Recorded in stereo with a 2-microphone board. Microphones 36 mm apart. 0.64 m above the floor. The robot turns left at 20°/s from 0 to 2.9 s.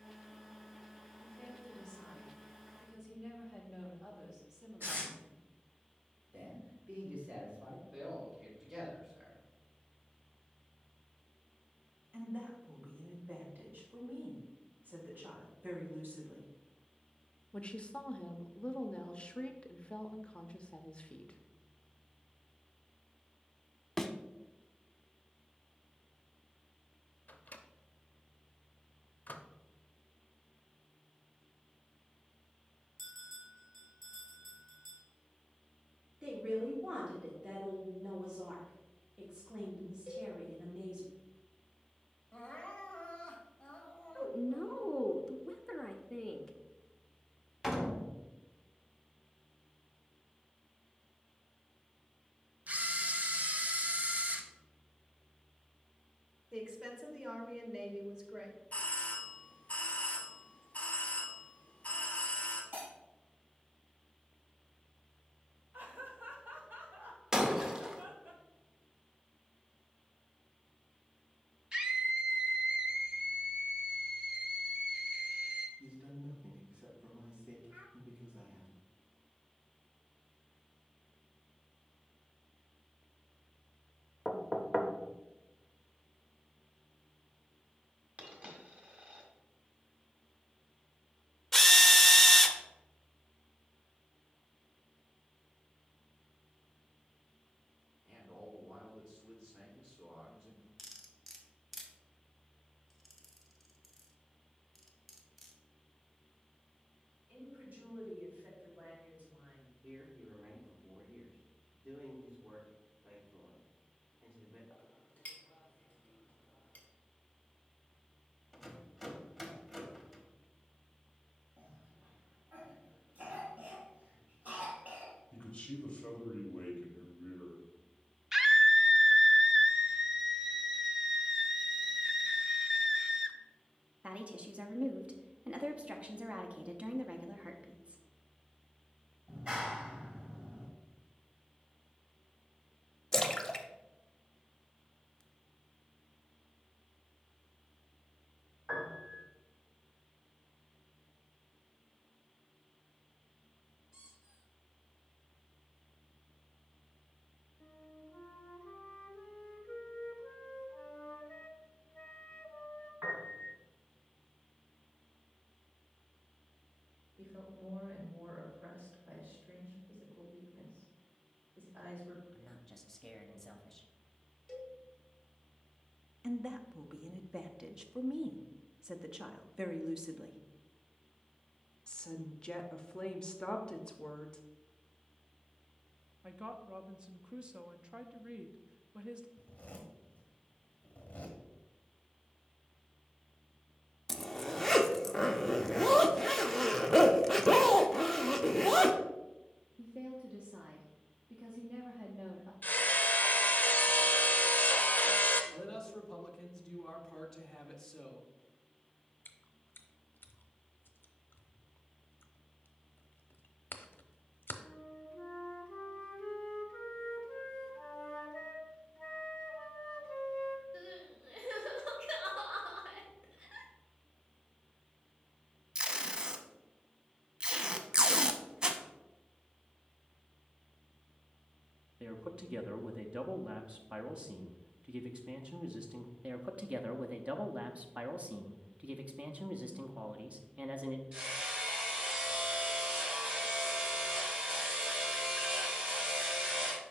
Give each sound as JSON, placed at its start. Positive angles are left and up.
{"t": 1.2, "sound": "a woman speaking", "azimuth_deg": 25, "distance_m": 1.4}
{"t": 4.8, "sound": "tape being pulled", "side_deg": -75, "distance_m": 3.5}
{"t": 6.3, "sound": "a man speaking", "side_deg": -40, "distance_m": 2.5}
{"t": 7.9, "sound": "a man speaking", "side_deg": -25, "distance_m": 2.5}
{"t": 12.1, "sound": "a woman speaking", "side_deg": -80, "distance_m": 3.5}
{"t": 17.5, "sound": "a woman speaking", "side_deg": 30, "distance_m": 0.6}
{"t": 24.0, "sound": "a thud", "side_deg": 10, "distance_m": 0.5}
{"t": 27.3, "sound": "a microwave", "side_deg": 50, "distance_m": 0.5}
{"t": 33.0, "sound": "a bell", "side_deg": 10, "distance_m": 2.5}
{"t": 36.2, "sound": "a woman speaking", "side_deg": -25, "distance_m": 1.3}
{"t": 40.1, "sound": "a cowbell", "side_deg": -45, "distance_m": 2.5}
{"t": 42.3, "sound": "crying", "side_deg": 25, "distance_m": 1.6}
{"t": 44.1, "sound": "a woman speaking", "side_deg": 5, "distance_m": 0.6}
{"t": 47.6, "sound": "a door slam", "side_deg": -10, "distance_m": 1.2}
{"t": 52.7, "sound": "a camera shutter", "side_deg": -50, "distance_m": 0.7}
{"t": 56.5, "sound": "a woman speaking", "side_deg": -25, "distance_m": 1.4}
{"t": 58.7, "sound": "a doorbell", "side_deg": 40, "distance_m": 1.1}
{"t": 62.7, "sound": "breaking glass", "side_deg": -85, "distance_m": 3.5}
{"t": 65.7, "sound": "laughter", "side_deg": -65, "distance_m": 1.9}
{"t": 67.3, "sound": "breaking glass", "side_deg": -20, "distance_m": 0.8}
{"t": 71.7, "sound": "a scream", "side_deg": -25, "distance_m": 1.1}
{"t": 75.8, "sound": "a man speaking", "side_deg": -30, "distance_m": 3.0}
{"t": 77.7, "sound": "a child speaking", "side_deg": -50, "distance_m": 1.1}
{"t": 84.2, "sound": "knocking", "side_deg": -5, "distance_m": 0.7}
{"t": 88.2, "sound": "a dropped coin", "side_deg": -40, "distance_m": 1.3}
{"t": 91.5, "sound": "a drill", "side_deg": 5, "distance_m": 0.5}
{"t": 98.0, "sound": "a man speaking", "side_deg": -40, "distance_m": 1.6}
{"t": 100.8, "sound": "cutlery clinking", "side_deg": 5, "distance_m": 1.0}
{"t": 107.3, "sound": "a woman speaking", "side_deg": -50, "distance_m": 3.5}
{"t": 109.8, "sound": "a man speaking", "side_deg": -45, "distance_m": 1.6}
{"t": 114.7, "sound": "a clink", "side_deg": 45, "distance_m": 1.6}
{"t": 118.5, "sound": "a rattle", "side_deg": -5, "distance_m": 1.2}
{"t": 121.6, "sound": "a cough", "side_deg": -55, "distance_m": 3.0}
{"t": 125.3, "sound": "a man speaking", "side_deg": 30, "distance_m": 2.0}
{"t": 128.3, "sound": "a scream", "side_deg": -15, "distance_m": 0.6}
{"t": 134.0, "sound": "a woman speaking", "side_deg": -40, "distance_m": 0.8}
{"t": 139.3, "sound": "a clap", "side_deg": -35, "distance_m": 2.5}
{"t": 143.1, "sound": "a splash", "side_deg": 15, "distance_m": 0.6}
{"t": 148.7, "sound": "a piano", "side_deg": -55, "distance_m": 3.0}
{"t": 153.9, "sound": "a squeak", "side_deg": -15, "distance_m": 3.5}
{"t": 157.6, "sound": "a flute", "side_deg": 30, "distance_m": 1.0}
{"t": 163.0, "sound": "a piano", "side_deg": -70, "distance_m": 2.5}
{"t": 167.2, "sound": "a woman speaking", "side_deg": -70, "distance_m": 3.0}
{"t": 172.3, "sound": "a man speaking", "side_deg": 10, "distance_m": 0.9}
{"t": 174.5, "sound": "a cowbell", "side_deg": 5, "distance_m": 1.3}
{"t": 176.2, "sound": "a woman speaking", "side_deg": -20, "distance_m": 0.6}
{"t": 181.9, "sound": "a woman speaking", "side_deg": 25, "distance_m": 0.6}
{"t": 186.2, "sound": "a woman speaking", "side_deg": -30, "distance_m": 0.5}
{"t": 189.4, "sound": "a zipper", "side_deg": 40, "distance_m": 1.5}
{"t": 194.1, "sound": "a zipper", "side_deg": 5, "distance_m": 0.5}
{"t": 199.8, "sound": "a woman speaking", "side_deg": -40, "distance_m": 0.8}
{"t": 202.6, "sound": "hammering", "side_deg": 55, "distance_m": 0.5}
{"t": 205.5, "sound": "a man speaking", "side_deg": 10, "distance_m": 1.1}
{"t": 209.2, "sound": "chewing", "side_deg": 85, "distance_m": 0.6}
{"t": 214.7, "sound": "a flute", "side_deg": 20, "distance_m": 1.3}
{"t": 220.7, "sound": "crying", "side_deg": -45, "distance_m": 2.0}
{"t": 225.8, "sound": "tape being pulled", "side_deg": -25, "distance_m": 0.6}
{"t": 232.0, "sound": "a man speaking", "side_deg": -30, "distance_m": 0.7}
{"t": 236.2, "sound": "a man speaking", "side_deg": -40, "distance_m": 0.7}
{"t": 241.1, "sound": "hammering", "side_deg": -40, "distance_m": 2.5}